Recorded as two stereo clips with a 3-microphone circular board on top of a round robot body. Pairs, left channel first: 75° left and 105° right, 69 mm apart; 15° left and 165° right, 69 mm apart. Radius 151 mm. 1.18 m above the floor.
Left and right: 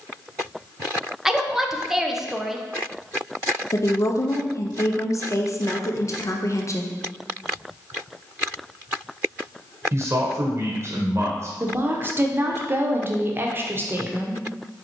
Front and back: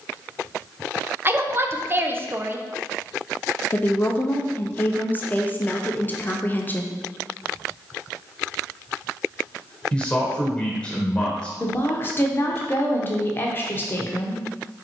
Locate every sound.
1.2 s a woman speaking: 175° left, 0.6 m
3.7 s a woman speaking: 70° left, 0.7 m
9.9 s a man speaking: 60° right, 0.9 m
11.6 s a woman speaking: 45° right, 0.7 m